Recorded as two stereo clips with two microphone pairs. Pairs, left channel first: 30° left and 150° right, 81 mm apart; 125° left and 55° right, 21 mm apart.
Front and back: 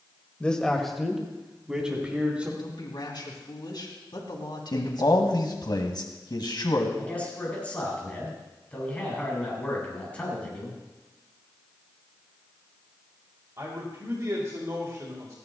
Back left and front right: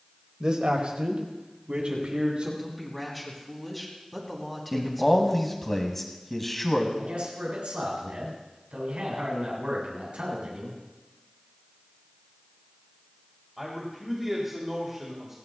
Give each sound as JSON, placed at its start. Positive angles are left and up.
{"t": 0.4, "sound": "a man speaking", "azimuth_deg": -35, "distance_m": 1.6}
{"t": 2.6, "sound": "a woman speaking", "azimuth_deg": 40, "distance_m": 3.0}
{"t": 4.7, "sound": "a man speaking", "azimuth_deg": 50, "distance_m": 2.0}
{"t": 7.0, "sound": "a man speaking", "azimuth_deg": -40, "distance_m": 6.5}
{"t": 13.6, "sound": "a man speaking", "azimuth_deg": -125, "distance_m": 2.0}